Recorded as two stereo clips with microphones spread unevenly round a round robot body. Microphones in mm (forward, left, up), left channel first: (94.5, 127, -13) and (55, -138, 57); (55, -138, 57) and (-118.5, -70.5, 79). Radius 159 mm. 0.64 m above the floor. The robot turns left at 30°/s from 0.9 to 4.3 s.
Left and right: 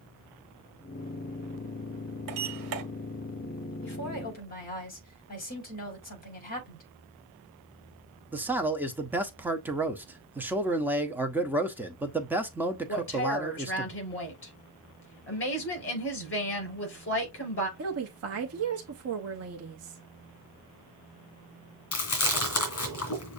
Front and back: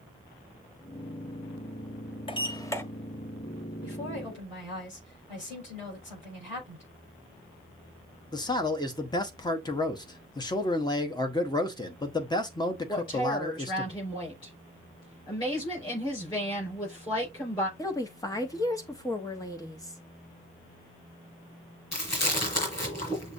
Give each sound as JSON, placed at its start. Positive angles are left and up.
{"t": 2.3, "sound": "a sliding door", "azimuth_deg": -85, "distance_m": 1.0}
{"t": 3.8, "sound": "a woman speaking", "azimuth_deg": 45, "distance_m": 3.5}
{"t": 8.3, "sound": "a man speaking", "azimuth_deg": 5, "distance_m": 0.9}
{"t": 12.9, "sound": "a woman speaking", "azimuth_deg": 45, "distance_m": 3.5}
{"t": 17.8, "sound": "a woman speaking", "azimuth_deg": -80, "distance_m": 1.0}
{"t": 21.9, "sound": "chewing", "azimuth_deg": 45, "distance_m": 2.5}